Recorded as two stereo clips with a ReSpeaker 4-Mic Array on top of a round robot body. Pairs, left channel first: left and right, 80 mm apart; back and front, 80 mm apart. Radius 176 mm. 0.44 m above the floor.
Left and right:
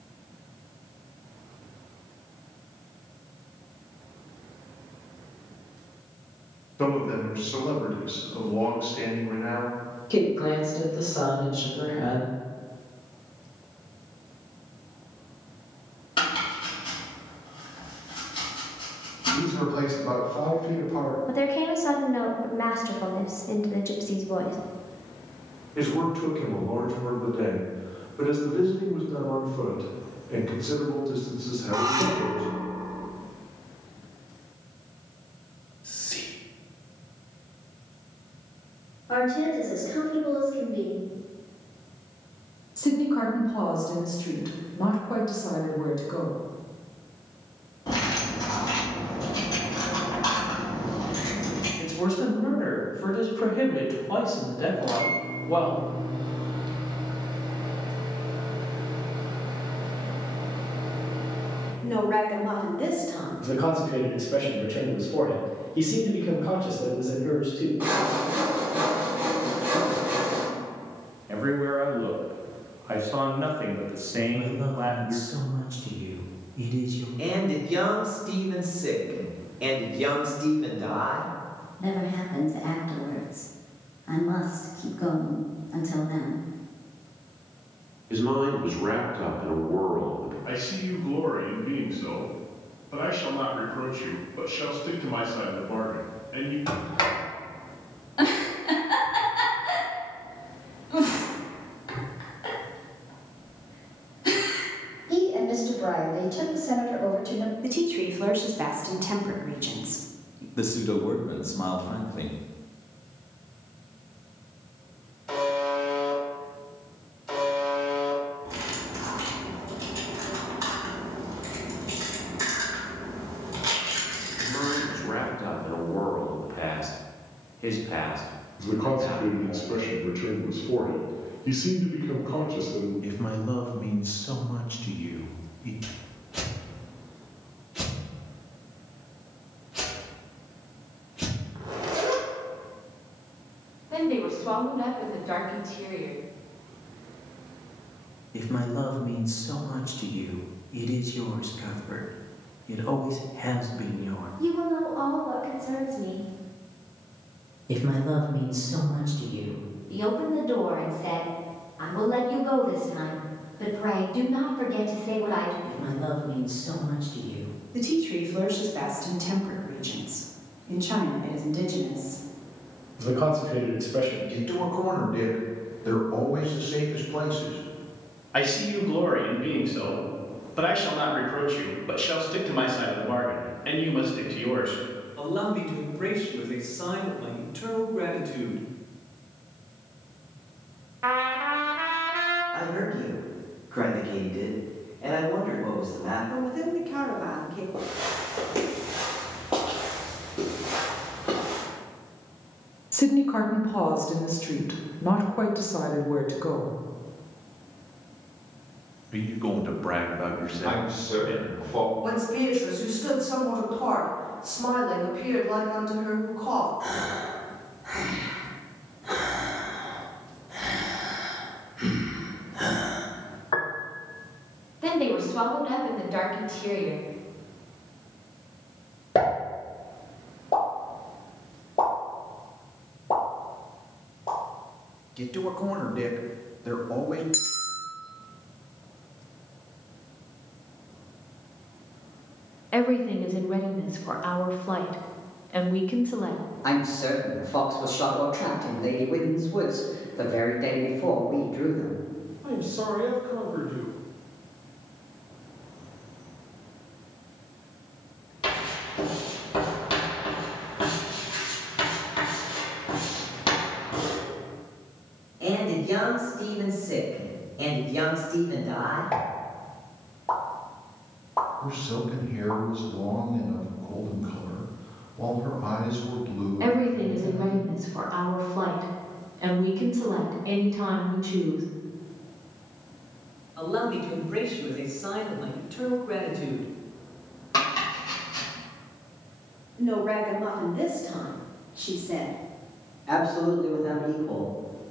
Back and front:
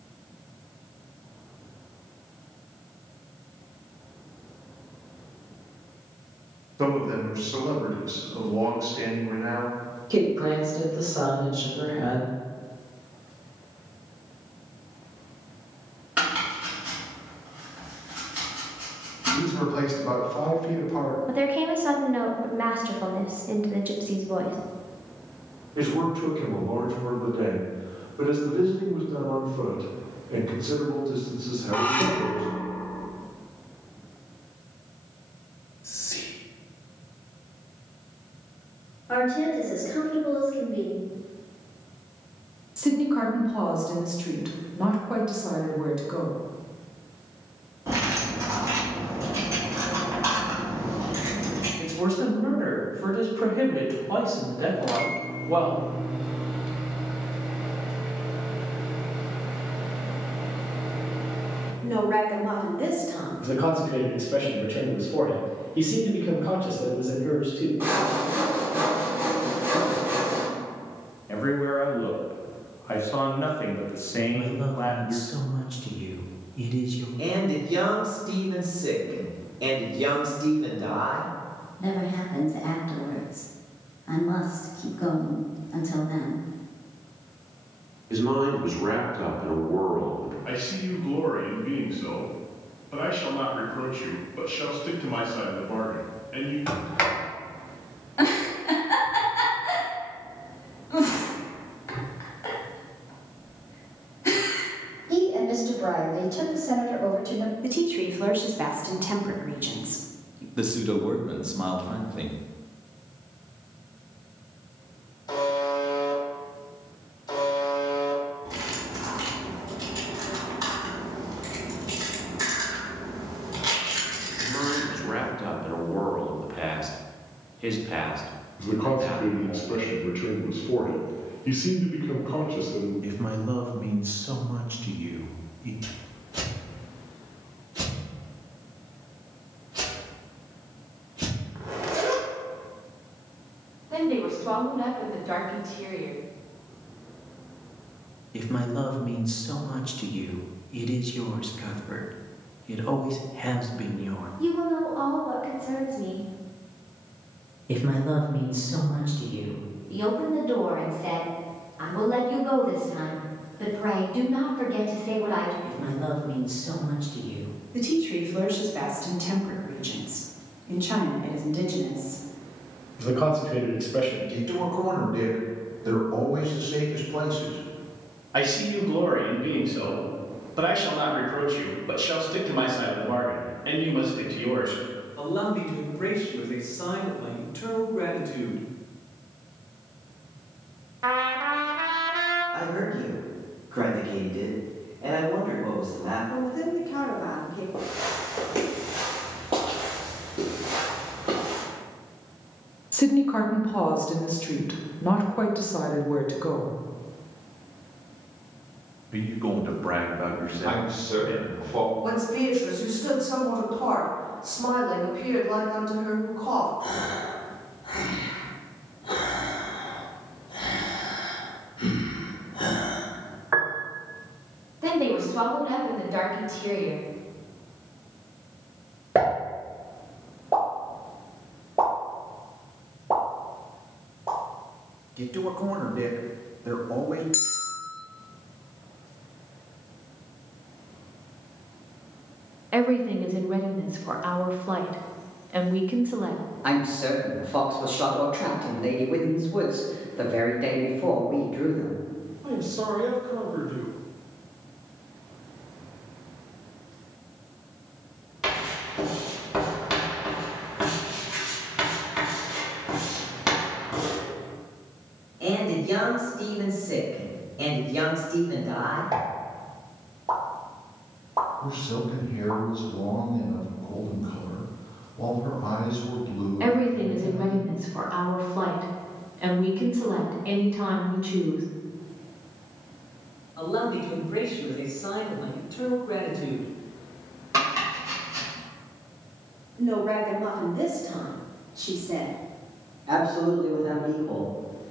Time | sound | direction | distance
6.8 | a man speaking | 30° left | 1.5 m
10.1 | a woman speaking | 35° left | 1.8 m
16.2 | chopping | 75° left | 1.3 m
19.3 | a man speaking | 90° left | 1.7 m
21.3 | a woman speaking | 55° left | 0.8 m
25.8 | a man speaking | 5° left | 1.7 m
31.7 | dishes clattering | 115° right | 0.6 m
35.8 | whispering | 155° left | 0.9 m
39.1 | a woman speaking | 105° left | 1.3 m
42.8 | a woman speaking | 80° left | 1.2 m
47.9 | cutlery clinking | 55° left | 1.3 m
51.8 | a woman speaking | 50° left | 1.4 m
54.8 | a microwave | 80° right | 0.8 m
61.8 | a woman speaking | 35° left | 1.2 m
63.4 | a man speaking | 50° left | 1.7 m
67.8 | sawing | 40° right | 1.1 m
71.3 | a man speaking | 135° right | 0.9 m
74.2 | a man speaking | 85° right | 0.8 m
77.2 | a man speaking | 10° right | 1.4 m
81.8 | a woman speaking | 135° left | 1.5 m
88.1 | a man speaking | 30° right | 1.4 m
90.5 | a man speaking | 110° left | 1.6 m
96.7 | a sliding door | 105° left | 1.3 m
98.2 | a giggle | 120° left | 1.1 m
105.1 | a woman speaking | 40° left | 2.0 m
107.6 | a woman speaking | 45° right | 0.8 m
110.5 | a man speaking | 65° left | 0.8 m
115.3 | a buzzer | 175° left | 1.2 m
118.5 | cutlery clinking | 40° right | 1.1 m
124.4 | a man speaking | 80° left | 1.0 m
128.6 | a man speaking | 115° left | 1.4 m
133.0 | a man speaking | 45° left | 0.8 m
135.8 | a whoosh | 5° right | 1.5 m
141.6 | a zipper | 55° right | 0.9 m
143.9 | a woman speaking | 40° left | 1.9 m
148.3 | a man speaking | 105° left | 0.8 m
154.4 | a woman speaking | 65° right | 1.7 m
157.7 | a man speaking | 60° right | 1.0 m
159.9 | a woman speaking | 55° left | 1.6 m
165.6 | a man speaking | 75° left | 2.0 m
167.7 | a woman speaking | 50° right | 1.4 m
173.0 | a man speaking | 75° right | 1.1 m
174.3 | a man speaking | 25° left | 1.5 m
178.3 | a man speaking | 15° left | 1.3 m
185.2 | a man speaking | 160° left | 1.3 m
191.0 | a trumpet | 35° right | 0.6 m
192.5 | a man speaking | 15° left | 1.4 m
196.3 | a woman speaking | 175° right | 1.4 m
197.7 | footsteps | 65° right | 1.0 m
202.9 | a woman speaking | 130° left | 0.8 m
209.1 | a man speaking | 10° left | 0.9 m
210.6 | a man speaking | 5° left | 1.6 m
212.0 | a woman speaking | 10° right | 1.9 m
216.8 | a gasp | straight behind | 0.6 m
223.5 | a piano | 65° left | 0.6 m
224.8 | a woman speaking | 20° left | 1.5 m
229.2 | a pop | 65° left | 0.7 m
235.2 | a man speaking | 15° left | 0.8 m
237.3 | a bell | 135° left | 1.2 m
242.7 | a woman speaking | 40° left | 0.7 m
246.6 | a man speaking | 65° left | 1.5 m
252.4 | a man speaking | 25° right | 1.4 m
258.4 | writing | 85° left | 1.1 m
265.4 | a man speaking | 45° right | 1.6 m
269.1 | a pop | 15° left | 0.9 m
271.6 | a man speaking | 175° left | 1.2 m
276.6 | a woman speaking | 60° right | 1.4 m
283.6 | a man speaking | 175° left | 1.4 m
287.5 | chopping | 50° left | 1.3 m
289.8 | a woman speaking | 20° right | 1.5 m
293.1 | a man speaking | 5° left | 1.5 m